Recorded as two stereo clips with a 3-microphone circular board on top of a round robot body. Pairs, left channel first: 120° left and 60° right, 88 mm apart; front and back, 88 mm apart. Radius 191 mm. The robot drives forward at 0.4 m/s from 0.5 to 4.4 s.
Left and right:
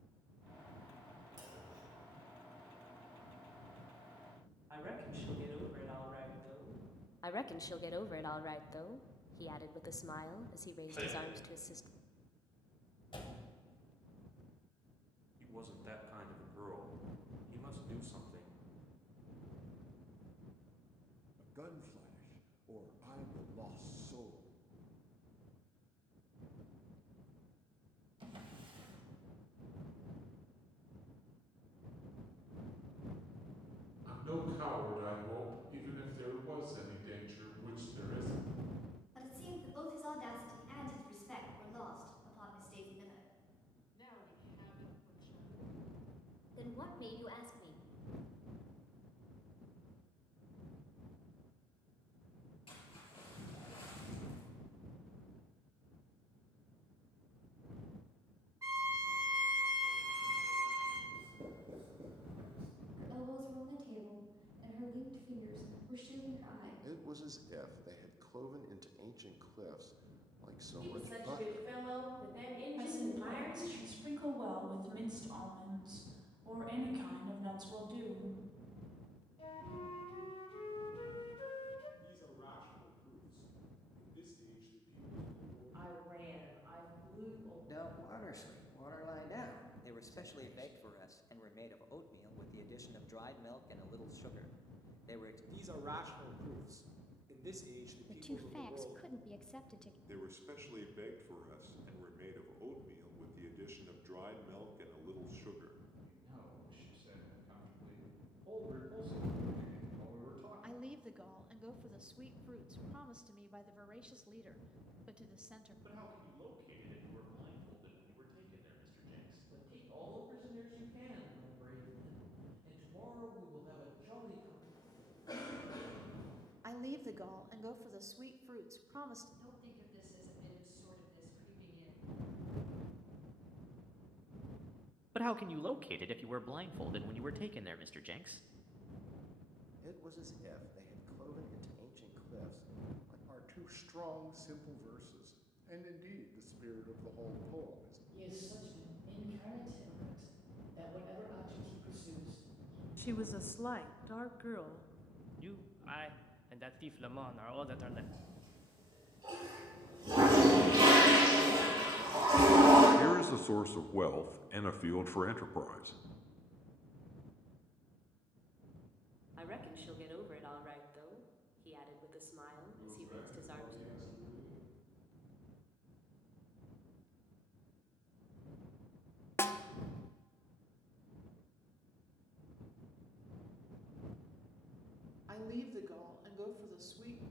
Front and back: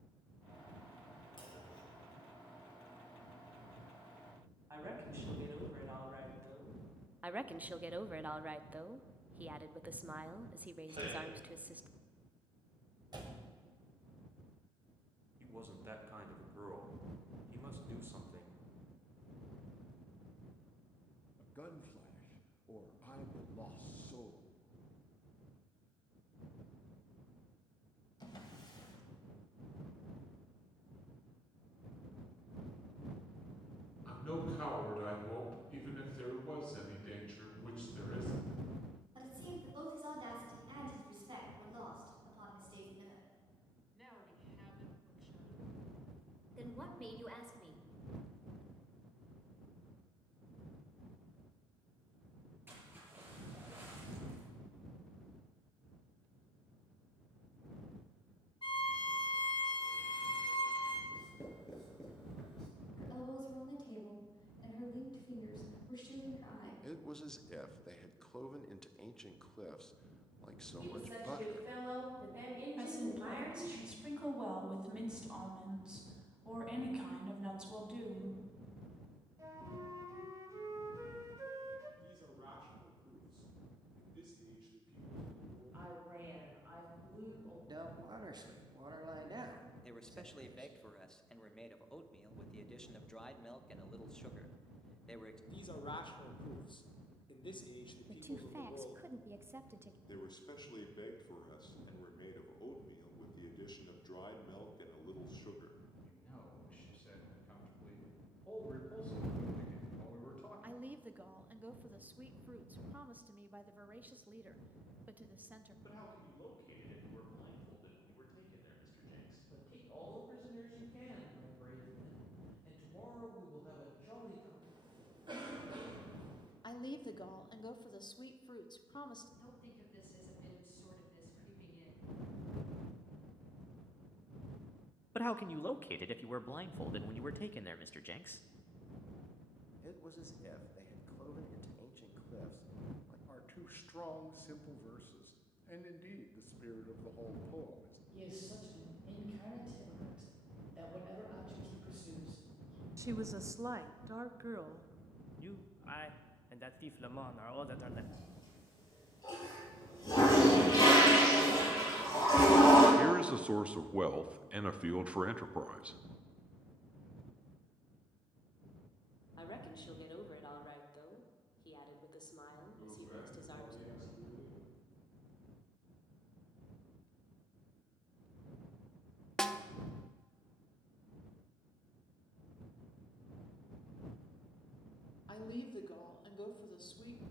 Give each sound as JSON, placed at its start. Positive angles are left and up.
{"t": 1.4, "sound": "a clunk", "azimuth_deg": -20, "distance_m": 3.5}
{"t": 4.7, "sound": "a woman speaking", "azimuth_deg": -120, "distance_m": 3.5}
{"t": 7.2, "sound": "a woman speaking", "azimuth_deg": 120, "distance_m": 0.8}
{"t": 10.9, "sound": "a man speaking", "azimuth_deg": -165, "distance_m": 3.0}
{"t": 13.1, "sound": "a door slam", "azimuth_deg": 145, "distance_m": 2.0}
{"t": 15.4, "sound": "a man speaking", "azimuth_deg": -120, "distance_m": 2.5}
{"t": 21.4, "sound": "a man speaking", "azimuth_deg": -50, "distance_m": 1.1}
{"t": 28.2, "sound": "a drawer", "azimuth_deg": -40, "distance_m": 2.0}
{"t": 34.0, "sound": "a man speaking", "azimuth_deg": -75, "distance_m": 7.0}
{"t": 39.1, "sound": "a woman speaking", "azimuth_deg": -155, "distance_m": 6.0}
{"t": 43.9, "sound": "a woman speaking", "azimuth_deg": 95, "distance_m": 2.5}
{"t": 46.6, "sound": "a woman speaking", "azimuth_deg": 90, "distance_m": 2.0}
{"t": 52.7, "sound": "a splash", "azimuth_deg": 115, "distance_m": 5.5}
{"t": 58.6, "sound": "a violin", "azimuth_deg": -5, "distance_m": 2.5}
{"t": 61.1, "sound": "writing", "azimuth_deg": -85, "distance_m": 5.5}
{"t": 63.0, "sound": "a woman speaking", "azimuth_deg": -40, "distance_m": 5.0}
{"t": 66.8, "sound": "a man speaking", "azimuth_deg": -80, "distance_m": 1.1}
{"t": 70.8, "sound": "a woman speaking", "azimuth_deg": -110, "distance_m": 4.5}
{"t": 72.8, "sound": "a woman speaking", "azimuth_deg": -100, "distance_m": 4.0}
{"t": 79.4, "sound": "a flute", "azimuth_deg": 120, "distance_m": 1.1}
{"t": 82.0, "sound": "a man speaking", "azimuth_deg": 150, "distance_m": 6.5}
{"t": 85.7, "sound": "a woman speaking", "azimuth_deg": -115, "distance_m": 4.5}
{"t": 87.7, "sound": "a man speaking", "azimuth_deg": 160, "distance_m": 1.3}
{"t": 89.8, "sound": "a man speaking", "azimuth_deg": 80, "distance_m": 1.2}
{"t": 95.5, "sound": "a man speaking", "azimuth_deg": -10, "distance_m": 1.6}
{"t": 98.1, "sound": "a woman speaking", "azimuth_deg": -165, "distance_m": 1.0}
{"t": 100.1, "sound": "a man speaking", "azimuth_deg": -10, "distance_m": 1.8}
{"t": 106.0, "sound": "a man speaking", "azimuth_deg": -75, "distance_m": 3.0}
{"t": 110.6, "sound": "a woman speaking", "azimuth_deg": -125, "distance_m": 1.1}
{"t": 115.8, "sound": "a man speaking", "azimuth_deg": -40, "distance_m": 2.5}
{"t": 119.5, "sound": "a woman speaking", "azimuth_deg": -70, "distance_m": 3.5}
{"t": 124.6, "sound": "a cough", "azimuth_deg": 155, "distance_m": 3.0}
{"t": 126.6, "sound": "a woman speaking", "azimuth_deg": -10, "distance_m": 1.2}
{"t": 129.4, "sound": "a woman speaking", "azimuth_deg": -65, "distance_m": 5.5}
{"t": 135.2, "sound": "a man speaking", "azimuth_deg": -15, "distance_m": 0.8}
{"t": 139.8, "sound": "a man speaking", "azimuth_deg": -35, "distance_m": 1.4}
{"t": 143.3, "sound": "a man speaking", "azimuth_deg": -45, "distance_m": 1.4}
{"t": 148.1, "sound": "a man speaking", "azimuth_deg": -100, "distance_m": 2.5}
{"t": 153.0, "sound": "a woman speaking", "azimuth_deg": 165, "distance_m": 0.9}
{"t": 155.4, "sound": "a man speaking", "azimuth_deg": 10, "distance_m": 0.9}
{"t": 157.9, "sound": "a toilet flushing", "azimuth_deg": -35, "distance_m": 7.0}
{"t": 163.0, "sound": "a man speaking", "azimuth_deg": 120, "distance_m": 0.9}
{"t": 169.4, "sound": "a woman speaking", "azimuth_deg": 5, "distance_m": 1.9}
{"t": 172.8, "sound": "a man speaking", "azimuth_deg": -60, "distance_m": 7.0}
{"t": 179.4, "sound": "a snare drum", "azimuth_deg": 80, "distance_m": 0.9}
{"t": 185.3, "sound": "a woman speaking", "azimuth_deg": -15, "distance_m": 1.9}